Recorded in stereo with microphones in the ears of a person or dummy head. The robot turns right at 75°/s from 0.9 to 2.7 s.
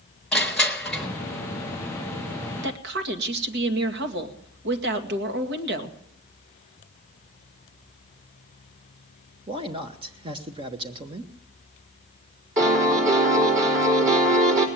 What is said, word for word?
That cottage used to be a mere hovel, without door or window. Why not? Asked the rabbit gentleman.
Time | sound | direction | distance
0.3 | crushing | 5° left (ahead or behind) | 1.2 m
2.6 | a woman speaking | 75° right (ahead or behind) | 2 m
9.5 | a man speaking | 30° right (ahead or behind) | 1.2 m
12.6 | a piano | 45° right (ahead or behind) | 4.5 m